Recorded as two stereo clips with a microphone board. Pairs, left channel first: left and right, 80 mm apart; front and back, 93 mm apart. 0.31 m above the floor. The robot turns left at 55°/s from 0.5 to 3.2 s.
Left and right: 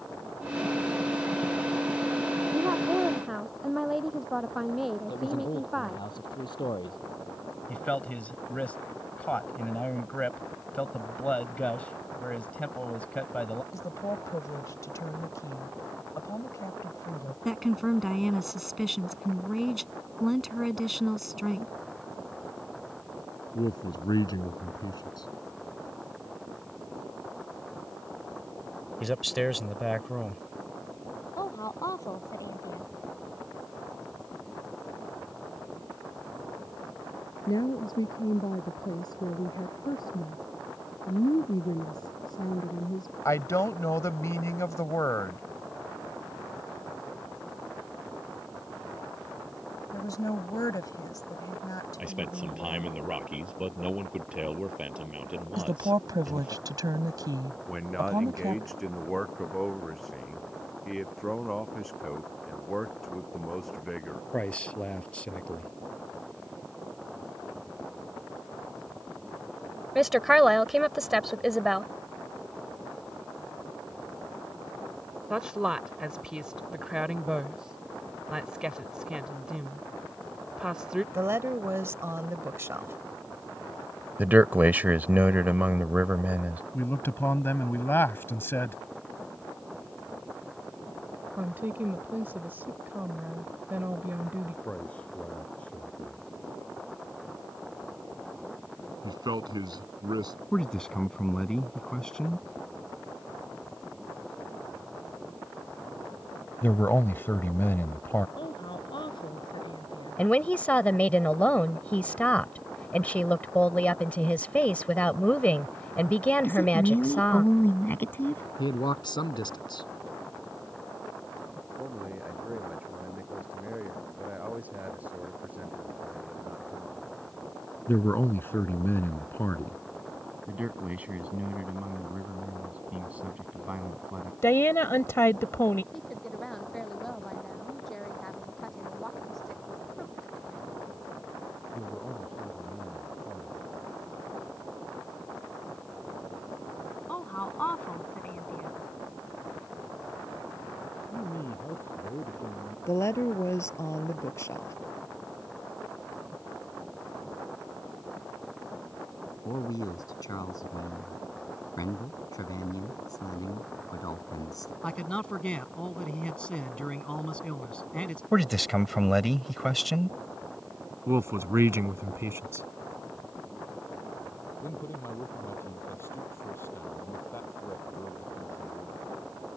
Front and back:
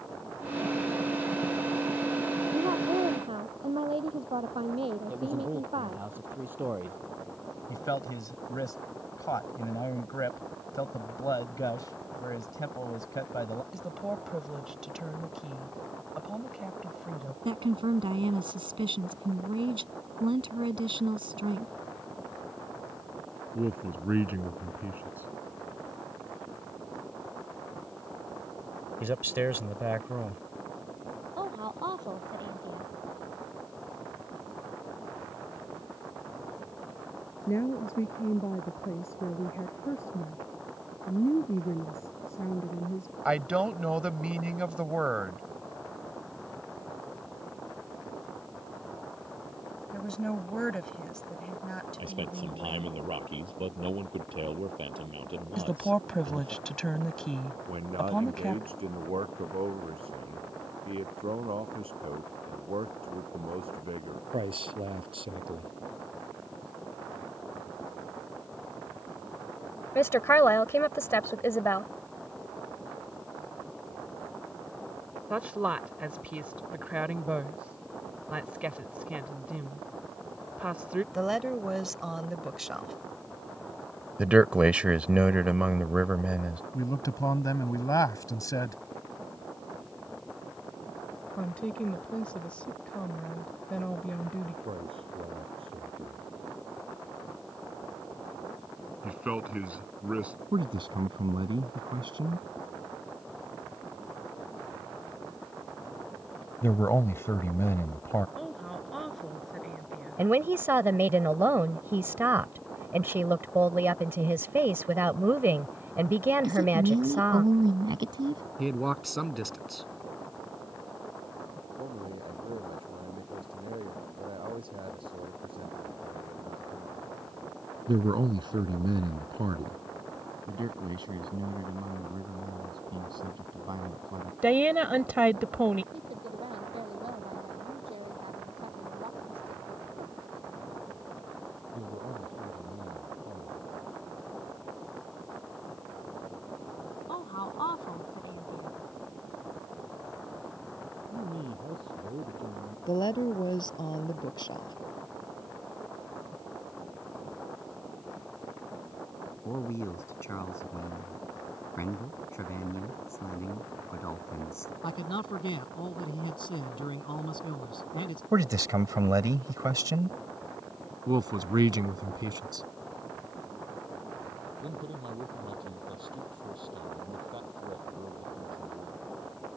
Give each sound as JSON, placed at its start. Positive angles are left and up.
{"t": 2.5, "sound": "a woman speaking", "azimuth_deg": -140}
{"t": 5.1, "sound": "a man speaking", "azimuth_deg": 110}
{"t": 7.7, "sound": "a man speaking", "azimuth_deg": 25}
{"t": 13.7, "sound": "a woman speaking", "azimuth_deg": 100}
{"t": 17.4, "sound": "a woman speaking", "azimuth_deg": 180}
{"t": 23.6, "sound": "a man speaking", "azimuth_deg": 110}
{"t": 29.0, "sound": "a man speaking", "azimuth_deg": 180}
{"t": 31.4, "sound": "a woman speaking", "azimuth_deg": 135}
{"t": 37.5, "sound": "a woman speaking", "azimuth_deg": 55}
{"t": 43.2, "sound": "a woman speaking", "azimuth_deg": 105}
{"t": 49.9, "sound": "a woman speaking", "azimuth_deg": 80}
{"t": 52.0, "sound": "a man speaking", "azimuth_deg": -165}
{"t": 55.6, "sound": "a woman speaking", "azimuth_deg": -80}
{"t": 57.7, "sound": "a man speaking", "azimuth_deg": 175}
{"t": 64.3, "sound": "a man speaking", "azimuth_deg": 165}
{"t": 70.0, "sound": "a woman speaking", "azimuth_deg": -10}
{"t": 75.3, "sound": "a woman speaking", "azimuth_deg": -145}
{"t": 81.1, "sound": "a woman speaking", "azimuth_deg": -100}
{"t": 84.2, "sound": "a man speaking", "azimuth_deg": -120}
{"t": 86.7, "sound": "a man speaking", "azimuth_deg": 35}
{"t": 91.4, "sound": "a woman speaking", "azimuth_deg": -65}
{"t": 94.7, "sound": "a man speaking", "azimuth_deg": 165}
{"t": 99.0, "sound": "a man speaking", "azimuth_deg": -105}
{"t": 100.5, "sound": "a man speaking", "azimuth_deg": 170}
{"t": 106.6, "sound": "a man speaking", "azimuth_deg": 40}
{"t": 108.4, "sound": "a woman speaking", "azimuth_deg": 90}
{"t": 110.2, "sound": "a woman speaking", "azimuth_deg": 145}
{"t": 116.4, "sound": "a woman speaking", "azimuth_deg": 150}
{"t": 118.6, "sound": "a man speaking", "azimuth_deg": 90}
{"t": 121.8, "sound": "a man speaking", "azimuth_deg": -160}
{"t": 127.9, "sound": "a man speaking", "azimuth_deg": 150}
{"t": 130.5, "sound": "a man speaking", "azimuth_deg": -160}
{"t": 134.4, "sound": "a woman speaking", "azimuth_deg": 115}
{"t": 135.9, "sound": "a woman speaking", "azimuth_deg": 175}
{"t": 141.7, "sound": "a man speaking", "azimuth_deg": 170}
{"t": 147.1, "sound": "a woman speaking", "azimuth_deg": 20}
{"t": 151.1, "sound": "a man speaking", "azimuth_deg": 150}
{"t": 152.9, "sound": "a woman speaking", "azimuth_deg": 35}
{"t": 159.4, "sound": "a man speaking", "azimuth_deg": 55}
{"t": 164.8, "sound": "a man speaking", "azimuth_deg": 15}
{"t": 168.3, "sound": "a man speaking", "azimuth_deg": 180}
{"t": 171.1, "sound": "a man speaking", "azimuth_deg": -145}
{"t": 174.6, "sound": "a man speaking", "azimuth_deg": 150}